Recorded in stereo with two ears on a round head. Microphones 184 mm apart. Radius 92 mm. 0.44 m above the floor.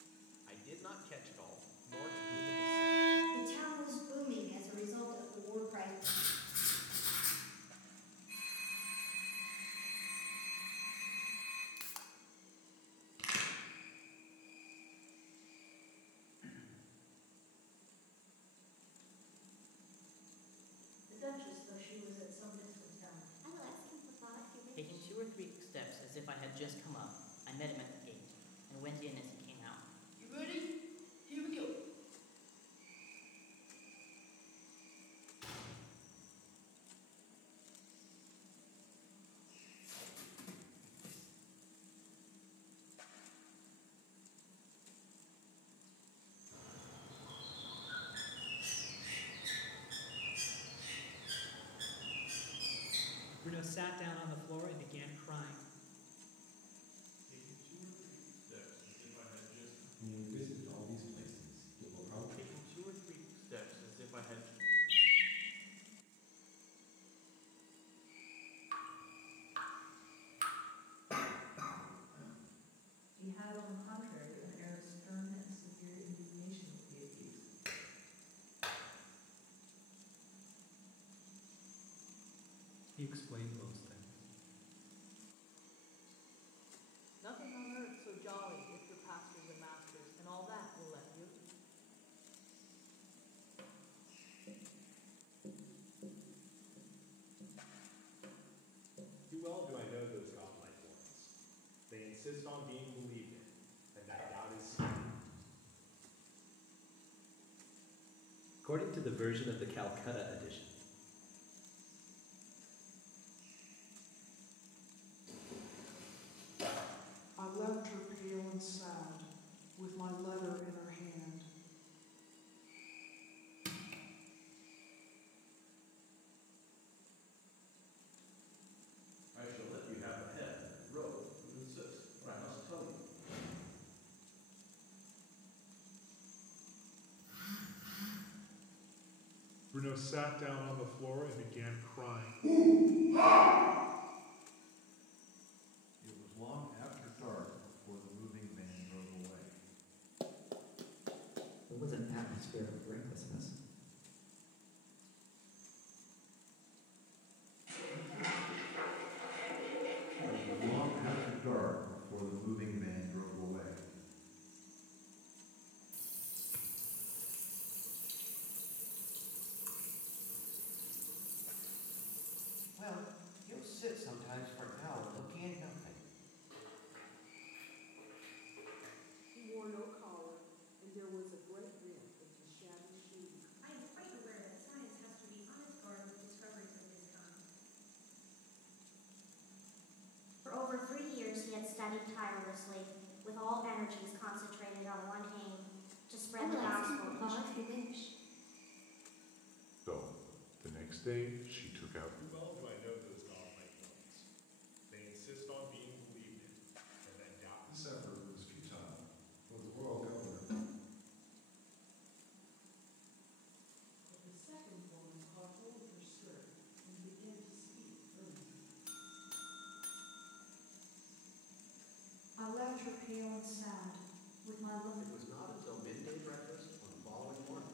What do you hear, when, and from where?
0.5 s a man speaking: 5° left (ahead or behind), 1.0 m
1.9 s a violin: 55° right (ahead or behind), 0.6 m
3.3 s a woman speaking: 40° right (ahead or behind), 2.5 m
6.0 s writing: 20° left (ahead or behind), 2.5 m
8.3 s a phone ringing: 70° right (ahead or behind), 3 m
11.8 s a pop: centre (ahead or behind), 0.8 m
13.2 s a crack: 80° right, 1.9 m
16.4 s throat clearing: 20° left (ahead or behind), 1.5 m
21.1 s a woman speaking: 45° right (ahead or behind), 3 m
23.4 s a woman speaking: 35° right (ahead or behind), 1.1 m
24.8 s a man speaking: 40° left (ahead or behind), 0.9 m
30.2 s a child speaking: 5° left (ahead or behind), 2.5 m
35.4 s a gunshot: centre (ahead or behind), 1.2 m
39.5 s tape being pulled: 20° left (ahead or behind), 1.4 m
46.5 s a bird: 85° right, 2.5 m
53.4 s a man speaking: 40° left (ahead or behind), 1.0 m
57.3 s a man speaking: 65° right (ahead or behind), 3 m
60.0 s a man speaking: 60° right (ahead or behind), 3.5 m
62.4 s a man speaking: 10° right (ahead or behind), 1.2 m
64.6 s a bird: 70° left (ahead or behind), 0.6 m
68.7 s dripping: 40° right (ahead or behind), 1.1 m
71.1 s a cough: 10° left (ahead or behind), 1.7 m
73.2 s a woman speaking: 70° right (ahead or behind), 3.5 m
77.7 s a clap: 10° right (ahead or behind), 1.8 m
83.0 s a man speaking: 10° left (ahead or behind), 1.3 m
87.2 s a woman speaking: 20° left (ahead or behind), 1.0 m
93.6 s tapping: 40° right (ahead or behind), 0.9 m
99.3 s a man speaking: 15° right (ahead or behind), 0.9 m
104.1 s a drawer: 30° right (ahead or behind), 1.4 m
108.6 s a man speaking: centre (ahead or behind), 0.8 m
115.3 s tearing paper: 5° right (ahead or behind), 2 m
117.4 s a woman speaking: 20° left (ahead or behind), 1.6 m
123.7 s crushing: 40° right (ahead or behind), 0.8 m
129.3 s a man speaking: 65° right (ahead or behind), 3 m
133.1 s a whoosh: 45° left (ahead or behind), 1.9 m
137.2 s a phone buzzing: 20° right (ahead or behind), 1.8 m
139.7 s a man speaking: centre (ahead or behind), 0.7 m
142.4 s a shout: 40° right (ahead or behind), 1.4 m
146.0 s a man speaking: 35° left (ahead or behind), 2 m
150.2 s running footsteps: 25° right (ahead or behind), 0.5 m; by 151.5 s 65° right (ahead or behind), 1.1 m
151.7 s a man speaking: 25° left (ahead or behind), 1.4 m
157.7 s dishes clattering: 40° right (ahead or behind), 1.8 m
160.2 s a man speaking: 50° right (ahead or behind), 4 m
165.9 s a running tap: 15° right (ahead or behind), 1.0 m
172.8 s a man speaking: 20° left (ahead or behind), 3 m
176.5 s a rattle: 90° right, 4 m
179.3 s a woman speaking: 20° right (ahead or behind), 0.8 m
183.6 s a woman speaking: 65° right (ahead or behind), 3 m
190.4 s a woman speaking: centre (ahead or behind), 1.4 m
196.4 s a woman speaking: 25° right (ahead or behind), 1.3 m
199.9 s a man speaking: 10° right (ahead or behind), 0.8 m
202.2 s a man speaking: 60° left (ahead or behind), 1.4 m
207.7 s a man speaking: 50° right (ahead or behind), 3 m
210.5 s a snare drum: 50° left (ahead or behind), 1.9 m
214.1 s a woman speaking: 55° right (ahead or behind), 2.5 m
218.9 s a buzzer: 5° right (ahead or behind), 0.8 m
222.4 s a woman speaking: 60° right (ahead or behind), 3 m
225.0 s a man speaking: 30° left (ahead or behind), 1.5 m